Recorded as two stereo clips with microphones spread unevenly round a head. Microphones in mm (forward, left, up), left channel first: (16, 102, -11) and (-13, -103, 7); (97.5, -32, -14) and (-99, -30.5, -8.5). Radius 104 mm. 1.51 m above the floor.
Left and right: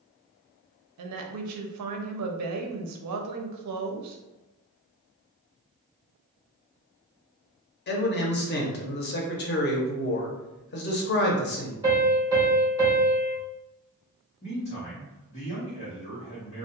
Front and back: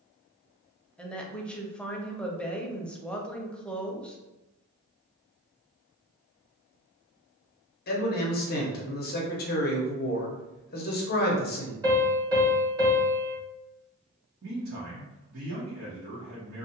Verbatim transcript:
And that we should find him a babe in swaddling clothes? Edwin M. Stanton, the Secretary of War, has described the scene. Meantime, the young editor had married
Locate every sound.
1.0 s a woman speaking: 85° right, 0.5 m
7.9 s a man speaking: 40° left, 0.6 m
11.8 s a piano: 135° right, 1.3 m
14.4 s a man speaking: 140° left, 0.8 m